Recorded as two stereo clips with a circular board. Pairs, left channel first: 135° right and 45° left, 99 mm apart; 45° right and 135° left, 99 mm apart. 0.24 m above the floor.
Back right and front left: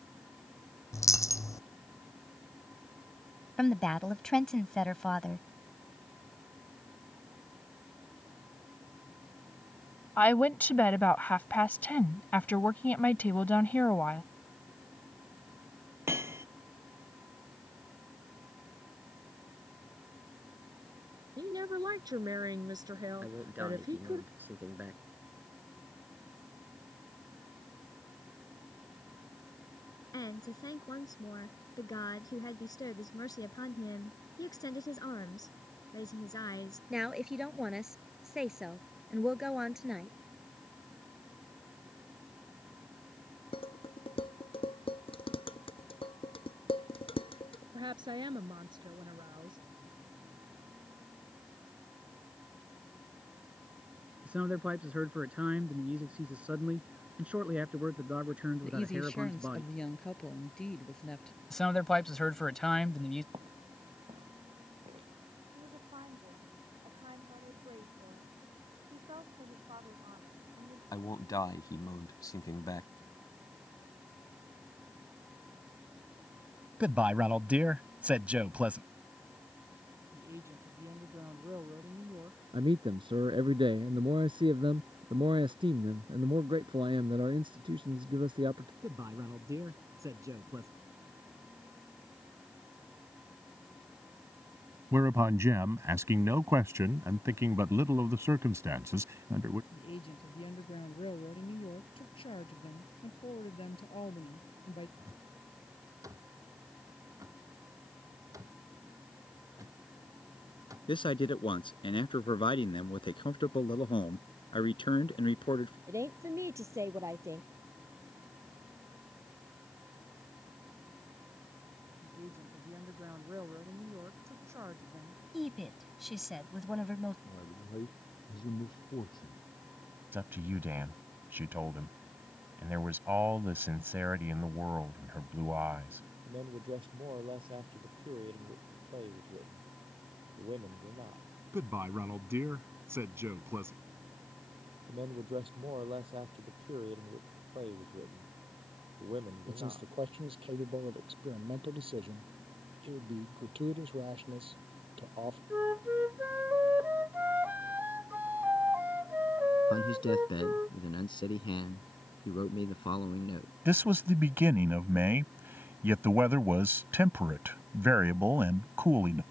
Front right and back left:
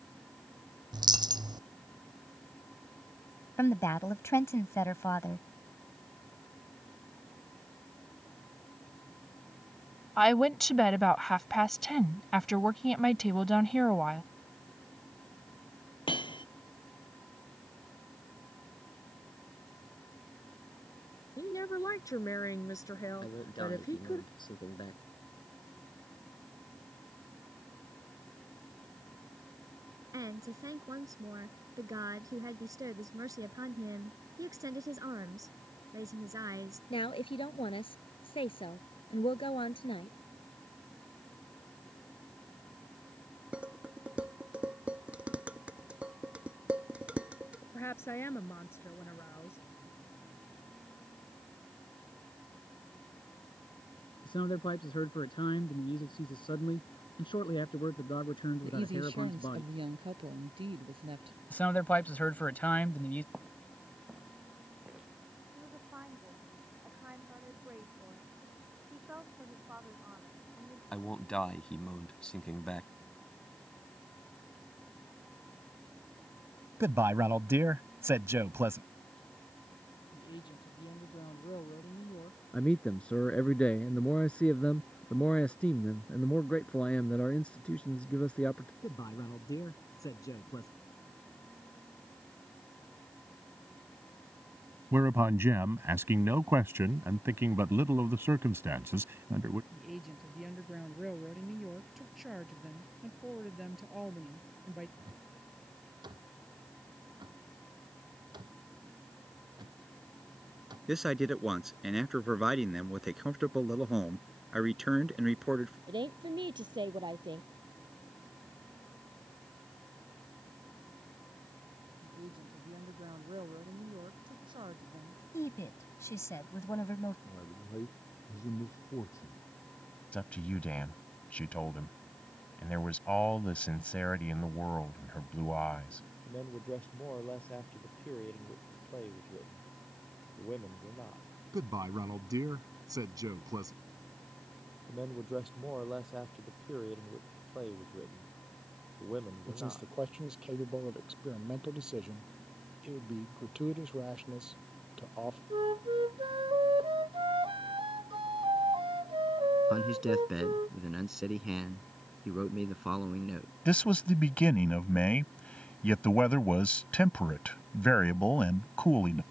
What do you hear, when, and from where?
0.9 s a dropped coin: 170° left
3.6 s a woman speaking: 60° right
10.2 s a woman speaking: 125° right
16.1 s hammering: 20° right
21.4 s a woman speaking: 5° left
23.2 s a man speaking: 25° right
30.1 s a woman speaking: straight behind
36.9 s a woman speaking: 40° right
43.5 s dishes clattering: 150° right
47.7 s a woman speaking: 15° left
54.2 s a man speaking: 30° right
58.6 s a woman speaking: 140° left
61.5 s a man speaking: 60° right
63.3 s footsteps: 55° left; by 65.1 s 50° left
65.5 s a woman speaking: 60° left
70.9 s a man speaking: 120° right
76.8 s a man speaking: 105° left
80.1 s a woman speaking: 15° right
82.5 s a man speaking: 30° left
88.8 s a man speaking: straight ahead
94.9 s a man speaking: 85° left
99.7 s a woman speaking: 140° right
105.0 s a cupboard door: 95° left
110.9 s a man speaking: 140° right
115.9 s a woman speaking: 100° left
122.0 s a woman speaking: 105° left
125.3 s a woman speaking: 40° right
127.2 s a man speaking: 105° right
130.1 s a man speaking: 15° left
136.3 s a man speaking: 30° left
141.5 s a man speaking: 100° left
144.9 s a man speaking: 50° left
149.5 s a man speaking: 50° left
155.5 s a flute: 115° left
159.7 s a man speaking: 140° right
163.7 s a man speaking: 15° left